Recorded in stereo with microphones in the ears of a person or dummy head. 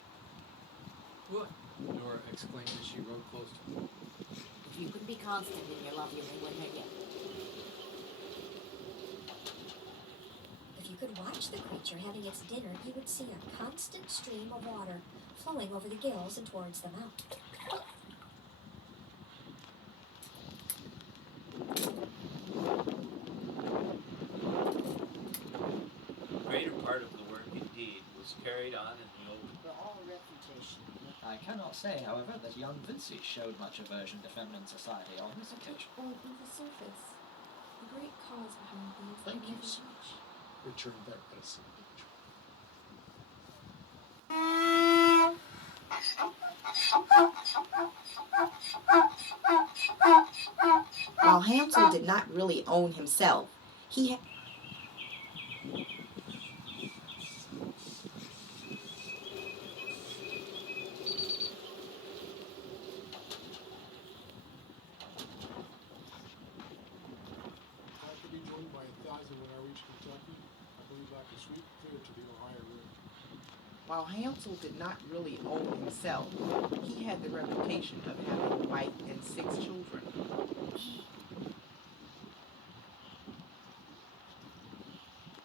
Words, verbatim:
What? Nora exclaimed as she rode close to him. If you could be constant in your love, you may win her yet. If you could watch the creature having its dinner, you would see a constant stream of water flowing over the gills and towards the mouth. The greater part of the work, indeed, was carried on in the old... For all reputation. I cannot say, however, that young Vincy showed much aversion to feminine society on this occasion. Only the surface. The great cause behind things. Thank you so much. Return that medicine. While Hansel did not really own himself, he had... While Hansel did not really own himself, he had the reputation of having a wife and six children.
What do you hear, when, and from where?
1.3 s a man speaking: 55° right (ahead or behind), 0.8 m; by 3.7 s 25° left (ahead or behind), 0.9 m
2.7 s a rattle: 40° left (ahead or behind), 0.7 m
4.7 s a woman speaking: 15° left (ahead or behind), 0.6 m
10.8 s a woman speaking: 30° right (ahead or behind), 1.3 m
17.2 s a splash: 5° left (ahead or behind), 0.6 m
20.2 s a camera shutter: 20° left (ahead or behind), 0.9 m
26.4 s a man speaking: 60° right (ahead or behind), 1.2 m
29.6 s a man speaking: 25° right (ahead or behind), 0.6 m
31.2 s a man speaking: 35° left (ahead or behind), 0.9 m
35.5 s a woman speaking: 5° right (ahead or behind), 1.1 m
39.2 s a man speaking: 10° left (ahead or behind), 1.0 m
44.3 s a shout: 50° left (ahead or behind), 0.8 m
51.2 s a woman speaking: 25° right (ahead or behind), 0.6 m
54.2 s a bird: 10° left (ahead or behind), 1.0 m
61.1 s an alarm clock: 35° right (ahead or behind), 1.5 m
67.9 s a man speaking: 65° left (ahead or behind), 0.7 m
73.9 s a woman speaking: centre (ahead or behind), 0.5 m
80.8 s whispering: 50° right (ahead or behind), 1.5 m